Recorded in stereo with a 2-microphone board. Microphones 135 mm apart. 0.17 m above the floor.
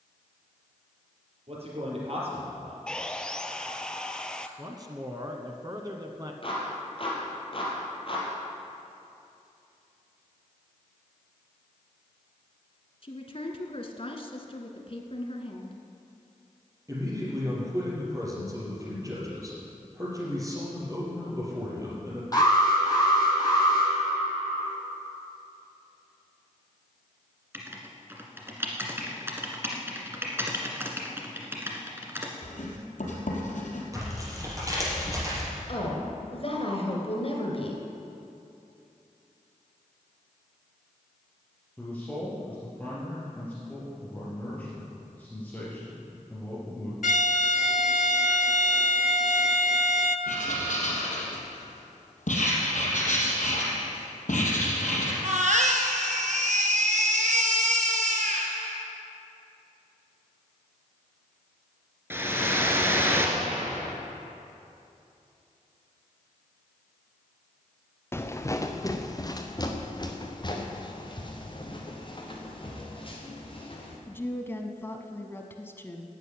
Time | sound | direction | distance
1.5 | a man speaking | 50° right (ahead or behind) | 5 m
2.9 | sawing | 5° left (ahead or behind) | 0.8 m
4.6 | a man speaking | 30° right (ahead or behind) | 1.3 m
6.4 | a clap | 45° left (ahead or behind) | 3.5 m
13.0 | a woman speaking | 45° left (ahead or behind) | 1.6 m
16.9 | a man speaking | 25° right (ahead or behind) | 5 m
22.3 | an alarm | 30° left (ahead or behind) | 5 m
27.5 | writing | 15° right (ahead or behind) | 1.8 m
32.4 | writing | 75° left (ahead or behind) | 3.5 m
33.9 | tearing paper | 25° right (ahead or behind) | 5.5 m
35.7 | a woman speaking | 45° left (ahead or behind) | 2.5 m
41.8 | a man speaking | 10° left (ahead or behind) | 3.5 m
47.0 | a violin | 80° left | 0.6 m
50.3 | writing | 75° left (ahead or behind) | 4 m
55.2 | a baby crying | 65° right (ahead or behind) | 2 m
62.1 | a whoosh | 15° right (ahead or behind) | 1.6 m
68.1 | footsteps | 20° left (ahead or behind) | 1.2 m
74.1 | a woman speaking | 20° left (ahead or behind) | 1.0 m